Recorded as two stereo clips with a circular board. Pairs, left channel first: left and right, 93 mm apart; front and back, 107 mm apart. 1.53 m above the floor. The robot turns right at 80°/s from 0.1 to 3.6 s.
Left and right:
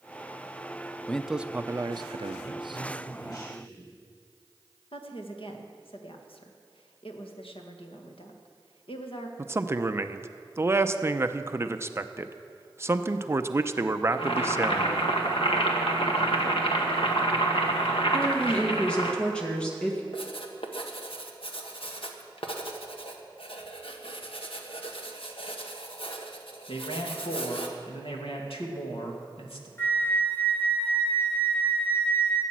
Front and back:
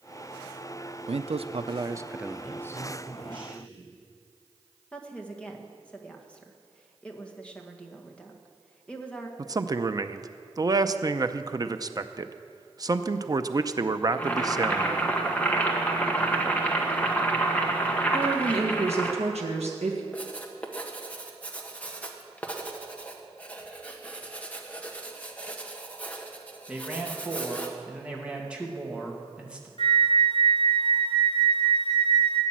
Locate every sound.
1.1 s a man speaking: 165° left, 0.6 m; by 2.8 s 55° right, 0.6 m
2.4 s a man speaking: 60° left, 6.5 m; by 3.9 s 155° left, 6.5 m
4.9 s a woman speaking: 80° left, 1.7 m
9.4 s a man speaking: 140° right, 0.6 m
14.1 s boiling: 75° left, 1.5 m
18.1 s a woman speaking: 170° left, 1.8 m
20.1 s writing: 80° left, 1.4 m
26.7 s a man speaking: 100° left, 2.5 m
29.8 s a flute: 30° left, 1.4 m